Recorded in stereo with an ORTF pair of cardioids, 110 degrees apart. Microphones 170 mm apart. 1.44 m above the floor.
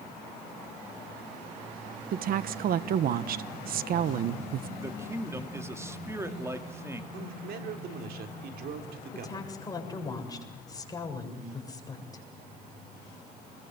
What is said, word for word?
The tax collector watched, scowling with... The kingdom is a spirit-like thing. With the commander of the militia, he drove to the, the tax collector watched, scowling with spite.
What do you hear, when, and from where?
2.1 s a woman speaking: 60° right, 1.2 m
4.8 s a man speaking: 15° right, 2.5 m
7.1 s a man speaking: 65° right, 3.5 m
9.1 s a woman speaking: 20° left, 7.5 m